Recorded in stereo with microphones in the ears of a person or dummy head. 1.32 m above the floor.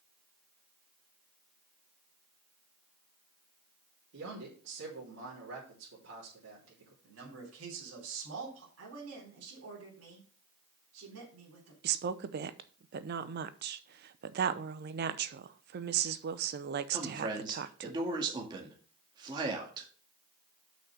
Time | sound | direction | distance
4.1 | a man speaking | 80° right | 3 m
7.0 | a man speaking | 80° right | 3.5 m
8.8 | a woman speaking | 80° right | 3.5 m
11.8 | a woman speaking | 50° right (ahead or behind) | 0.7 m
16.9 | a man speaking | 20° right (ahead or behind) | 2.0 m